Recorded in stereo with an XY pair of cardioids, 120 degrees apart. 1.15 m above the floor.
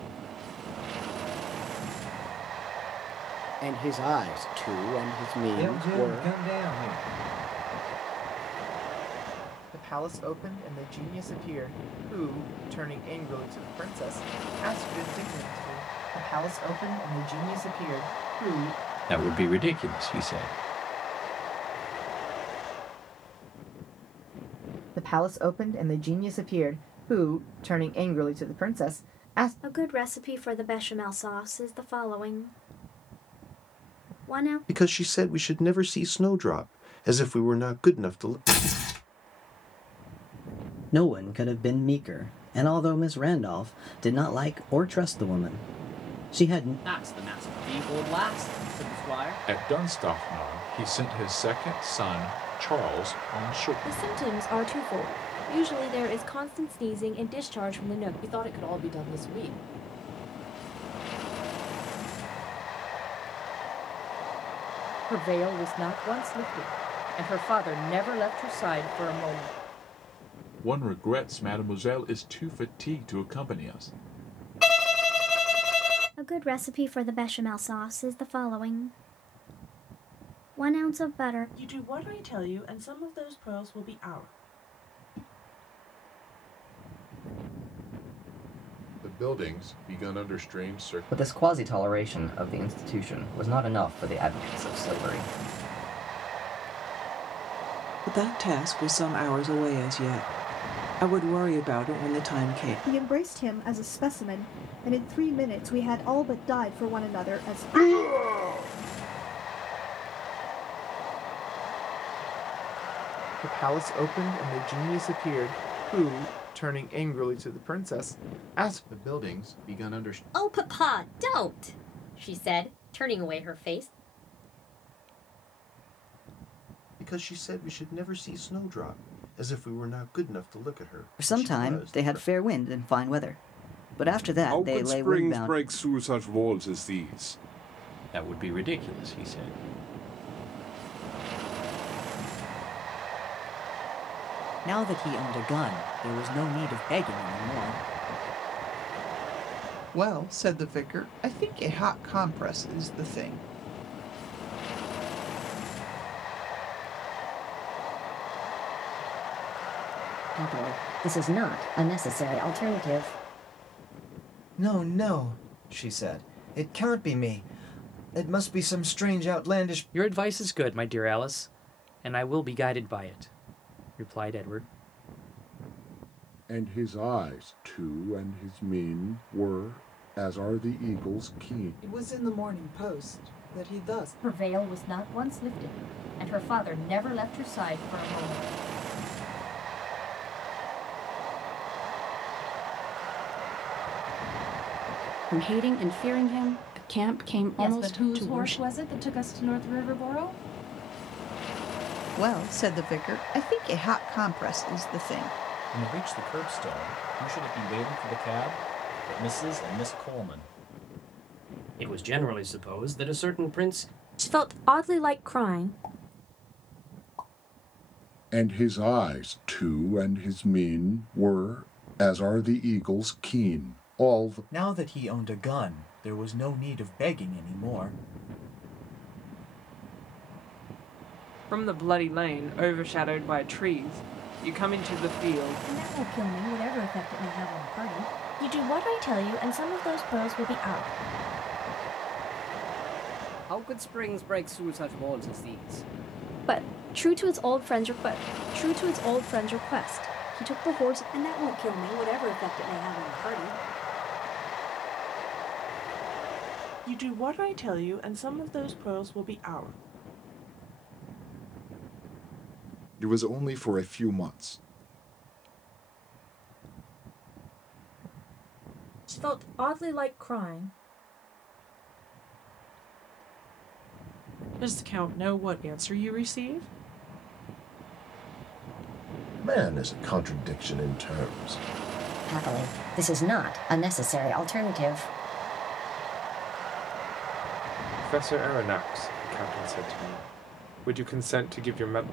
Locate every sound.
3.6 s a man speaking: 25° right, 0.7 m
5.6 s a man speaking: 60° right, 0.9 m
9.7 s a man speaking: 25° right, 0.9 m
16.1 s a man speaking: 65° right, 1.0 m
19.1 s a man speaking: 10° left, 0.8 m
25.0 s a man speaking: 50° right, 0.5 m
29.6 s a woman speaking: 55° left, 0.9 m
34.7 s a man speaking: 15° left, 0.7 m
38.5 s tearing paper: 50° left, 1.1 m
40.9 s a man speaking: 25° left, 0.5 m
46.9 s a man speaking: 15° right, 0.5 m
49.5 s a man speaking: 55° right, 0.8 m
53.9 s a woman speaking: 20° left, 0.6 m
58.2 s a woman speaking: 55° left, 1.0 m
65.1 s a woman speaking: 30° left, 0.6 m
70.6 s a man speaking: 30° left, 0.7 m
74.6 s a violin: 30° left, 0.8 m
76.2 s a woman speaking: 35° right, 0.6 m
81.6 s a woman speaking: 70° left, 1.1 m
85.2 s a whoosh: 50° left, 1.1 m
89.0 s a man speaking: 40° right, 0.9 m
91.1 s a man speaking: 25° right, 1.0 m
98.1 s a woman speaking: 40° right, 0.8 m
102.9 s a woman speaking: 55° left, 0.6 m
107.7 s a scream: 45° left, 0.7 m
113.4 s a man speaking: 20° left, 0.6 m
118.9 s a man speaking: 50° left, 1.1 m
120.3 s a woman speaking: 55° left, 0.8 m
127.0 s a man speaking: 55° left, 1.0 m
131.2 s a man speaking: 45° left, 0.6 m
134.5 s a man speaking: 35° right, 0.7 m
138.1 s a man speaking: 20° right, 0.9 m
144.7 s a man speaking: 25° left, 0.5 m
149.9 s a woman speaking: 70° right, 0.6 m
160.3 s a woman speaking: 15° right, 0.5 m
164.6 s a man speaking: 40° left, 0.9 m
169.9 s a man speaking: 5° left, 0.6 m
176.5 s a man speaking: 15° right, 0.6 m
181.8 s a woman speaking: 60° left, 1.0 m
184.2 s a woman speaking: 60° left, 1.3 m
195.3 s a woman speaking: 20° right, 0.7 m
197.6 s a woman speaking: 60° left, 1.2 m
202.2 s a woman speaking: 60° left, 0.5 m
205.7 s a man speaking: 35° left, 0.8 m
211.8 s a man speaking: 55° right, 1.1 m
214.2 s a woman speaking: 5° right, 0.7 m
215.8 s a pop: 60° left, 0.7 m
218.3 s a man speaking: 10° left, 0.8 m
224.5 s a man speaking: 45° left, 0.8 m
231.5 s a woman speaking: 65° right, 0.6 m
235.7 s a woman speaking: 5° right, 0.9 m
238.4 s a woman speaking: 30° left, 0.9 m
243.5 s a man speaking: 45° right, 0.6 m
246.5 s a woman speaking: 10° right, 0.6 m
248.0 s a woman speaking: 45° left, 0.5 m
251.1 s a woman speaking: 65° left, 0.8 m
256.9 s a woman speaking: 65° right, 0.8 m
263.0 s a man speaking: 5° right, 0.6 m
269.1 s a woman speaking: 20° right, 0.9 m
274.6 s a woman speaking: 70° right, 0.7 m
279.4 s a man speaking: 40° right, 1.1 m
282.3 s a woman speaking: 20° right, 1.0 m
288.0 s a man speaking: 55° right, 0.8 m